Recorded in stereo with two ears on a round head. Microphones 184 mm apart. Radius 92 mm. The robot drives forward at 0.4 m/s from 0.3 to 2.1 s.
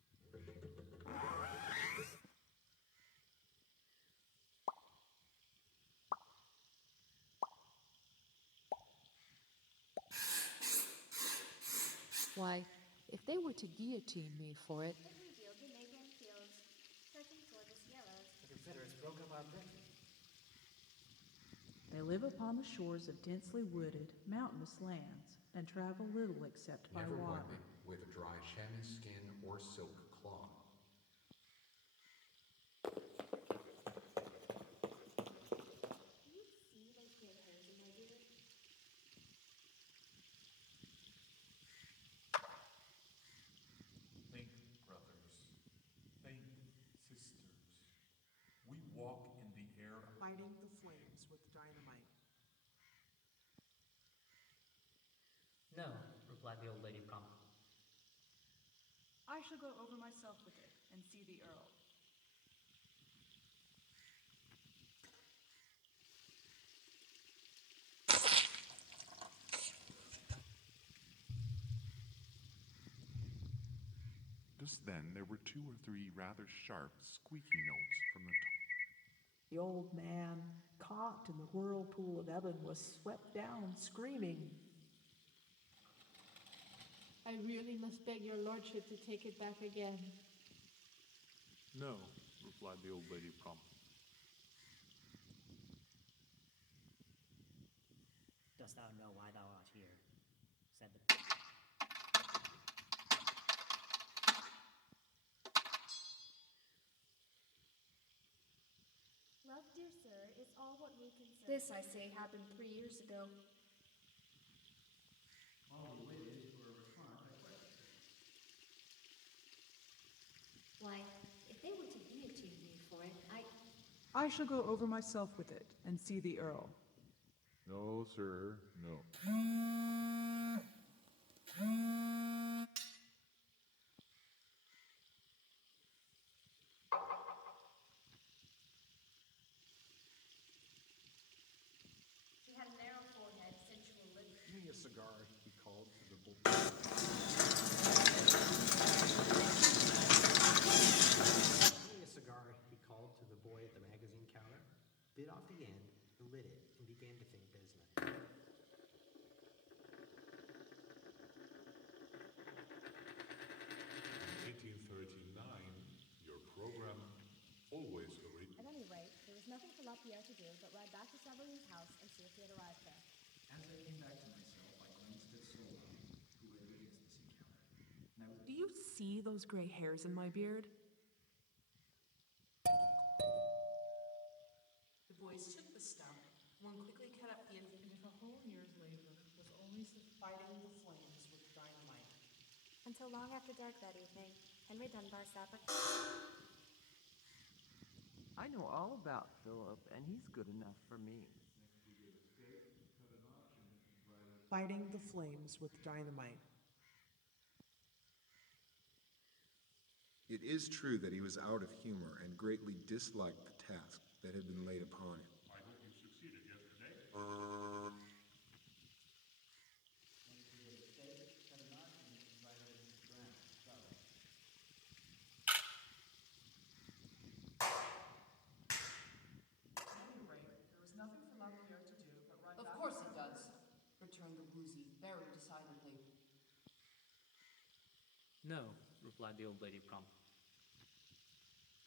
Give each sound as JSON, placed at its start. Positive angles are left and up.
{"t": 1.1, "sound": "a zipper", "side_deg": 35, "distance_m": 0.6}
{"t": 4.7, "sound": "a pop", "side_deg": 50, "distance_m": 0.5}
{"t": 10.1, "sound": "writing", "side_deg": -20, "distance_m": 5.0}
{"t": 12.4, "sound": "a woman speaking", "side_deg": -20, "distance_m": 0.6}
{"t": 15.0, "sound": "a woman speaking", "side_deg": 5, "distance_m": 3.5}
{"t": 18.4, "sound": "a man speaking", "side_deg": -15, "distance_m": 4.5}
{"t": 21.9, "sound": "a woman speaking", "side_deg": 60, "distance_m": 1.0}
{"t": 26.9, "sound": "a man speaking", "side_deg": 25, "distance_m": 5.0}
{"t": 32.8, "sound": "running footsteps", "side_deg": 0, "distance_m": 1.7}
{"t": 36.2, "sound": "a woman speaking", "side_deg": 35, "distance_m": 2.5}
{"t": 42.3, "sound": "a clap", "side_deg": 70, "distance_m": 1.7}
{"t": 44.3, "sound": "a man speaking", "side_deg": 0, "distance_m": 7.0}
{"t": 50.2, "sound": "a woman speaking", "side_deg": -65, "distance_m": 1.8}
{"t": 55.7, "sound": "a man speaking", "side_deg": 5, "distance_m": 5.0}
{"t": 59.3, "sound": "a woman speaking", "side_deg": -5, "distance_m": 2.5}
{"t": 65.0, "sound": "keys jangling", "side_deg": 25, "distance_m": 9.0}
{"t": 68.1, "sound": "a splash", "side_deg": -25, "distance_m": 0.6}
{"t": 71.3, "sound": "an explosion", "side_deg": -50, "distance_m": 3.5}
{"t": 74.6, "sound": "a man speaking", "side_deg": -10, "distance_m": 0.7}
{"t": 77.5, "sound": "an alarm", "side_deg": 0, "distance_m": 1.1}
{"t": 79.5, "sound": "a woman speaking", "side_deg": -15, "distance_m": 1.5}
{"t": 85.7, "sound": "typing on a keyboard", "side_deg": -10, "distance_m": 7.5}
{"t": 87.2, "sound": "a woman speaking", "side_deg": -30, "distance_m": 1.3}
{"t": 91.7, "sound": "a man speaking", "side_deg": -10, "distance_m": 1.0}
{"t": 98.6, "sound": "a man speaking", "side_deg": -40, "distance_m": 1.4}
{"t": 101.1, "sound": "typing on a keyboard", "side_deg": -15, "distance_m": 1.1}
{"t": 105.9, "sound": "a bell", "side_deg": 0, "distance_m": 3.5}
{"t": 109.4, "sound": "a woman speaking", "side_deg": -30, "distance_m": 2.5}
{"t": 111.5, "sound": "a woman speaking", "side_deg": -25, "distance_m": 2.5}
{"t": 115.7, "sound": "a man speaking", "side_deg": 60, "distance_m": 6.5}
{"t": 120.8, "sound": "a woman speaking", "side_deg": 45, "distance_m": 4.0}
{"t": 124.1, "sound": "a woman speaking", "side_deg": 20, "distance_m": 0.6}
{"t": 127.7, "sound": "a man speaking", "side_deg": -20, "distance_m": 0.6}
{"t": 129.1, "sound": "a phone buzzing", "side_deg": -25, "distance_m": 0.6}
{"t": 132.8, "sound": "cutlery clinking", "side_deg": -65, "distance_m": 1.8}
{"t": 136.9, "sound": "tapping", "side_deg": 75, "distance_m": 3.5}
{"t": 142.4, "sound": "a woman speaking", "side_deg": 55, "distance_m": 6.5}
{"t": 144.4, "sound": "a man speaking", "side_deg": -15, "distance_m": 2.0}
{"t": 146.4, "sound": "knocking", "side_deg": 60, "distance_m": 1.1}
{"t": 151.8, "sound": "a man speaking", "side_deg": 0, "distance_m": 3.0}
{"t": 158.0, "sound": "a dropped coin", "side_deg": 50, "distance_m": 1.2}
{"t": 164.2, "sound": "a man speaking", "side_deg": -35, "distance_m": 3.5}
{"t": 168.6, "sound": "a woman speaking", "side_deg": -15, "distance_m": 1.2}
{"t": 173.5, "sound": "a man speaking", "side_deg": 60, "distance_m": 7.0}
{"t": 178.5, "sound": "a woman speaking", "side_deg": -85, "distance_m": 0.7}
{"t": 182.7, "sound": "a doorbell", "side_deg": -55, "distance_m": 2.5}
{"t": 185.1, "sound": "a woman speaking", "side_deg": 75, "distance_m": 5.0}
{"t": 187.8, "sound": "a woman speaking", "side_deg": 45, "distance_m": 3.5}
{"t": 190.2, "sound": "a woman speaking", "side_deg": 35, "distance_m": 6.0}
{"t": 192.8, "sound": "a woman speaking", "side_deg": 25, "distance_m": 1.6}
{"t": 195.7, "sound": "a buzzer", "side_deg": 15, "distance_m": 5.0}
{"t": 198.4, "sound": "a woman speaking", "side_deg": 85, "distance_m": 0.5}
{"t": 201.5, "sound": "a man speaking", "side_deg": 10, "distance_m": 9.0}
{"t": 204.5, "sound": "a woman speaking", "side_deg": -40, "distance_m": 0.7}
{"t": 210.3, "sound": "a man speaking", "side_deg": -65, "distance_m": 1.0}
{"t": 215.5, "sound": "a man speaking", "side_deg": 35, "distance_m": 6.5}
{"t": 217.1, "sound": "typing on a keyboard", "side_deg": -30, "distance_m": 1.0}
{"t": 220.2, "sound": "a man speaking", "side_deg": -20, "distance_m": 6.0}
{"t": 225.5, "sound": "a camera shutter", "side_deg": -10, "distance_m": 1.8}
{"t": 227.6, "sound": "a clap", "side_deg": 15, "distance_m": 8.0}
{"t": 229.9, "sound": "a woman speaking", "side_deg": 85, "distance_m": 7.5}
{"t": 232.6, "sound": "a woman speaking", "side_deg": 25, "distance_m": 5.0}
{"t": 238.4, "sound": "a man speaking", "side_deg": 45, "distance_m": 1.3}